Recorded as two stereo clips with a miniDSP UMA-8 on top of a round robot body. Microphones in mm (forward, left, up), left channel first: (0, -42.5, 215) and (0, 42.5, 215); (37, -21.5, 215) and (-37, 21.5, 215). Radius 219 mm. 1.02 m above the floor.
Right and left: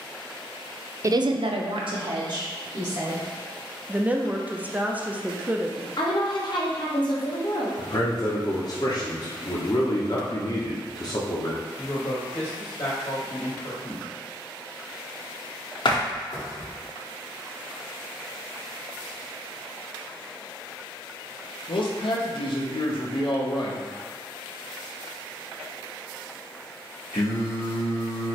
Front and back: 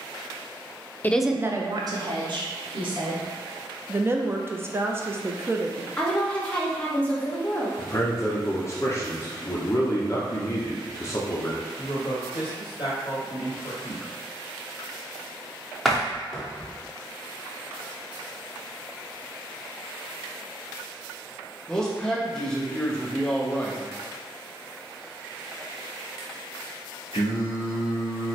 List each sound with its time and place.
1.0 s a woman speaking: 35° left, 0.5 m; by 3.2 s 130° left, 2 m
3.9 s a woman speaking: 140° left, 0.7 m
6.0 s a woman speaking: 105° right, 1.3 m
7.8 s a man speaking: 75° right, 1.0 m
11.8 s a woman speaking: 80° right, 1.6 m
15.8 s a door slam: 115° right, 1.1 m
21.7 s a man speaking: 115° right, 0.7 m
27.1 s singing: 70° right, 0.6 m